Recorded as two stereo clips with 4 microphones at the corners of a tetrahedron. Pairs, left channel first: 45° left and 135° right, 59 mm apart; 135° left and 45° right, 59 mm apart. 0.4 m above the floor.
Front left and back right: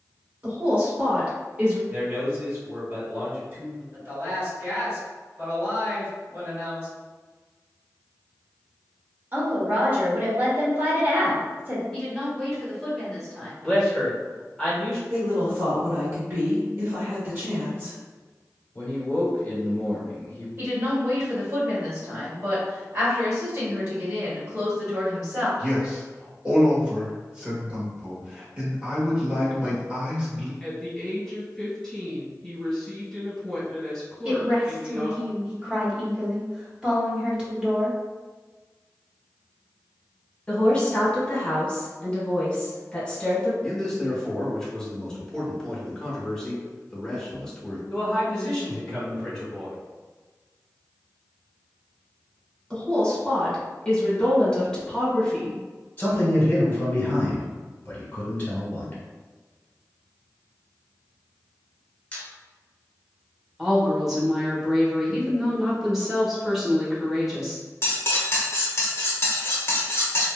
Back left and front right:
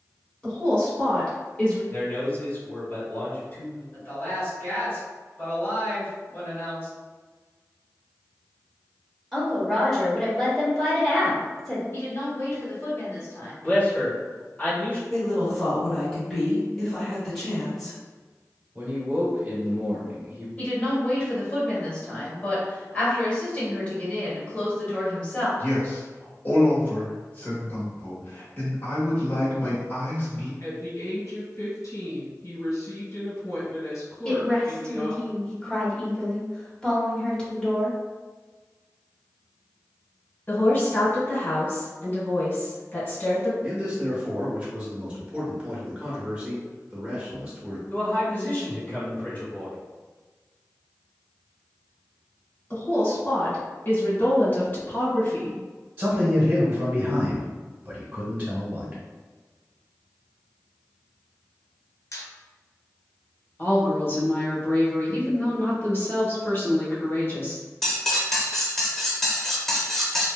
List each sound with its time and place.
0.4 s a woman speaking: straight behind, 1.4 m
1.9 s a man speaking: straight behind, 1.9 m
3.9 s a woman speaking: 175° right, 2.0 m
9.3 s a woman speaking: 145° right, 1.3 m
11.9 s a woman speaking: 130° left, 1.6 m
13.6 s a man speaking: 115° left, 1.5 m
15.1 s a woman speaking: 150° right, 1.1 m
18.8 s a man speaking: 15° left, 1.1 m
20.6 s a woman speaking: 170° right, 1.5 m
25.6 s a man speaking: 160° left, 1.3 m
30.6 s a woman speaking: 125° left, 1.8 m
34.2 s a woman speaking: straight behind, 1.0 m
40.5 s a woman speaking: 105° left, 1.1 m
43.6 s a man speaking: 20° right, 0.8 m
47.9 s a man speaking: 125° left, 1.6 m
52.7 s a woman speaking: 120° left, 1.2 m
56.0 s a man speaking: straight ahead, 1.0 m
62.1 s a squeak: 110° left, 1.1 m
63.6 s a woman speaking: 145° left, 1.1 m
67.8 s cutlery clinking: 55° left, 0.6 m